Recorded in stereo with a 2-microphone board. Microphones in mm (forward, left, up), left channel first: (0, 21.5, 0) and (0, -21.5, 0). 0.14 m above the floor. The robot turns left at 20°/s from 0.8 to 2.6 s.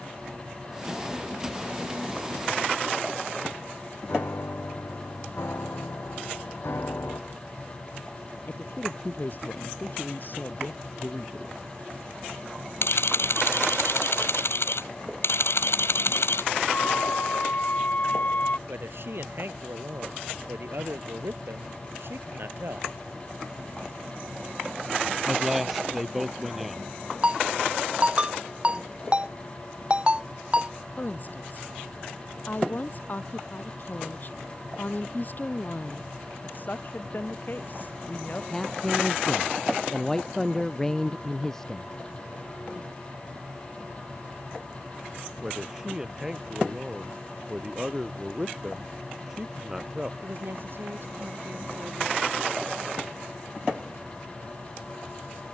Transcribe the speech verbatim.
At the foot of Tupou's Button, officially subject deleted. But if she and Hank were alone, or the others were with them, she could not tell. At last, they both went in. For instance, I once occupied a carriage on an Eastern line. If such had been the case, we know Captain was dead, and White Thunder reigned in his stead. Whether she and Hank were alone, or the others were with them, she could not tell. It was necessary to talk to them.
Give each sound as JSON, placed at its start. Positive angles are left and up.
{"t": 4.0, "sound": "a piano", "side_deg": 75}
{"t": 8.5, "sound": "a man speaking", "side_deg": 50}
{"t": 12.8, "sound": "a camera shutter", "side_deg": 70}
{"t": 16.7, "sound": "a flute", "side_deg": 45}
{"t": 18.7, "sound": "a man speaking", "side_deg": -60}
{"t": 25.3, "sound": "a man speaking", "side_deg": -5}
{"t": 27.2, "sound": "a ringtone", "side_deg": -25}
{"t": 31.0, "sound": "a woman speaking", "side_deg": 45}
{"t": 36.4, "sound": "a woman speaking", "side_deg": 45}
{"t": 38.5, "sound": "a man speaking", "side_deg": 10}
{"t": 45.4, "sound": "a man speaking", "side_deg": -15}
{"t": 50.2, "sound": "a woman speaking", "side_deg": -55}